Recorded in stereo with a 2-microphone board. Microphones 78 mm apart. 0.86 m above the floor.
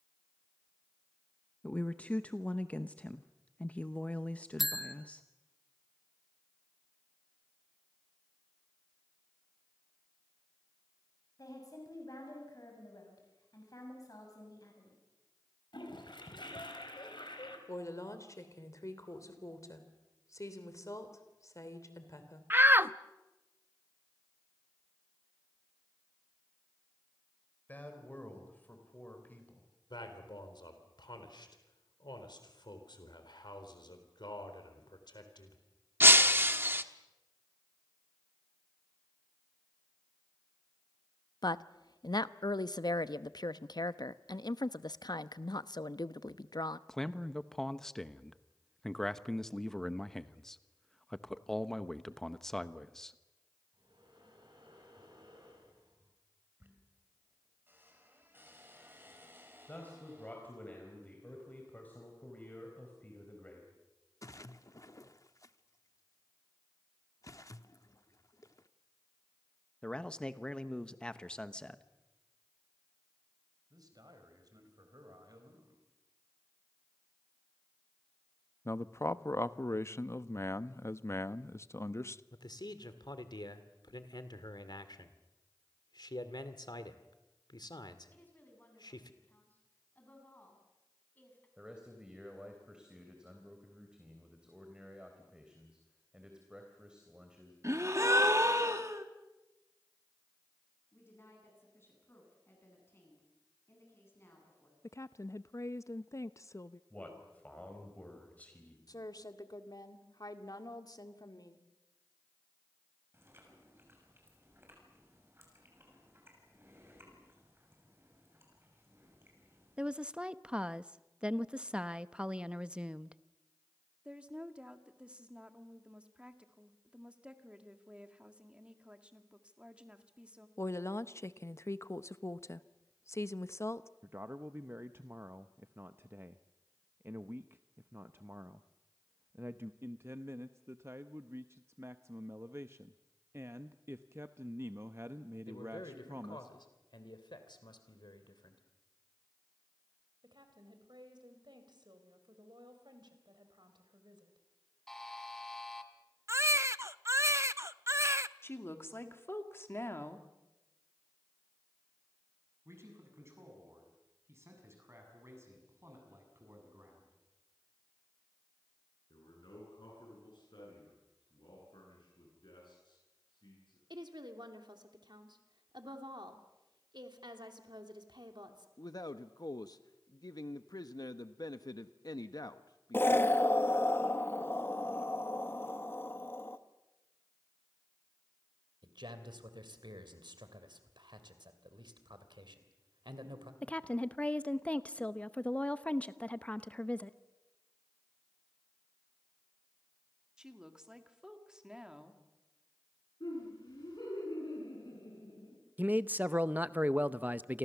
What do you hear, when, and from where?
1.6 s a woman speaking: 20° left (ahead or behind), 0.8 m
4.6 s a bell: 5° right (ahead or behind), 1.1 m
11.4 s a woman speaking: 50° left (ahead or behind), 6.5 m
15.7 s a toilet flushing: 85° left, 3.5 m
17.7 s a woman speaking: 45° left (ahead or behind), 3 m
22.5 s a shout: 30° right (ahead or behind), 0.8 m
27.7 s a man speaking: 25° left (ahead or behind), 5 m
29.9 s a man speaking: 70° left (ahead or behind), 4 m
36.0 s breaking glass: 30° right (ahead or behind), 1.1 m
41.4 s a woman speaking: 60° left (ahead or behind), 0.7 m
46.9 s a man speaking: 5° left (ahead or behind), 1.0 m
53.7 s breathing: 75° right (ahead or behind), 7.5 m
56.6 s a squeak: 25° right (ahead or behind), 4 m
59.7 s a man speaking: 20° left (ahead or behind), 4.5 m
64.2 s a splash: 45° left (ahead or behind), 0.8 m
69.8 s a man speaking: 10° left (ahead or behind), 1.1 m
73.7 s a man speaking: 55° right (ahead or behind), 4.5 m
78.7 s a man speaking: 35° left (ahead or behind), 0.8 m
82.3 s a man speaking: 65° left (ahead or behind), 2 m
88.1 s a woman speaking: 25° left (ahead or behind), 7 m
91.6 s a man speaking: 10° right (ahead or behind), 3.5 m
97.6 s a gasp: 40° right (ahead or behind), 1.9 m
100.9 s a woman speaking: 35° left (ahead or behind), 9.5 m
104.8 s a woman speaking: 40° left (ahead or behind), 0.5 m
106.9 s a man speaking: 20° left (ahead or behind), 6 m
108.9 s a woman speaking: 55° left (ahead or behind), 1.9 m
113.1 s chewing: 30° right (ahead or behind), 6.5 m
119.8 s a woman speaking: 10° right (ahead or behind), 0.7 m
124.0 s a woman speaking: 15° right (ahead or behind), 2.0 m
130.6 s a woman speaking: 40° left (ahead or behind), 0.7 m
134.0 s a man speaking: 30° right (ahead or behind), 0.7 m
139.8 s a man speaking: 35° right (ahead or behind), 0.7 m
145.5 s a man speaking: 75° left (ahead or behind), 3 m
150.2 s a woman speaking: 70° right (ahead or behind), 4 m
154.9 s a buzzer: 5° left (ahead or behind), 2 m
156.3 s a baby crying: 40° right (ahead or behind), 0.5 m
158.4 s a woman speaking: 30° left (ahead or behind), 2 m
162.7 s a man speaking: 35° right (ahead or behind), 7 m
169.1 s a man speaking: 80° left, 9.5 m
173.9 s a woman speaking: 70° right (ahead or behind), 2.5 m
178.8 s a man speaking: 55° left (ahead or behind), 0.8 m
182.9 s an explosion: 30° left (ahead or behind), 1.1 m
188.8 s a man speaking: 85° right, 3 m
193.6 s a woman speaking: 15° left (ahead or behind), 0.8 m
200.4 s a woman speaking: 10° right (ahead or behind), 2.5 m
203.2 s laughter: 75° left (ahead or behind), 8 m
205.8 s a man speaking: 25° right (ahead or behind), 0.7 m